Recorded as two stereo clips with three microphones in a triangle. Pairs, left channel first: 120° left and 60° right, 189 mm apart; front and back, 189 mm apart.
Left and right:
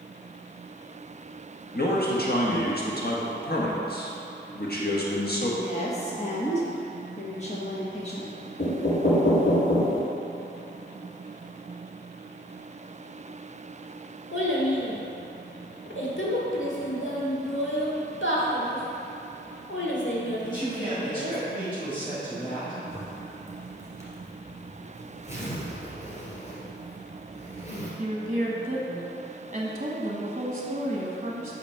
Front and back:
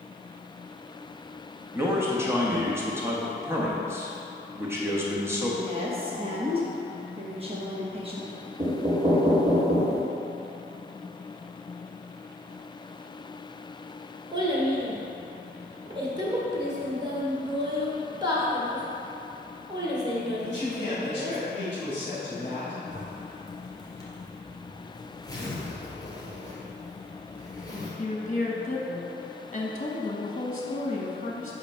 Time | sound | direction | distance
1.7 | a man speaking | 105° left | 1.2 m
5.6 | a woman speaking | 145° left | 1.1 m
8.6 | knocking | 130° left | 1.5 m
14.3 | a child speaking | 115° left | 1.6 m
20.4 | a man speaking | 55° left | 2 m
22.9 | a zipper | 70° left | 2.5 m
28.0 | a woman speaking | 30° right | 0.9 m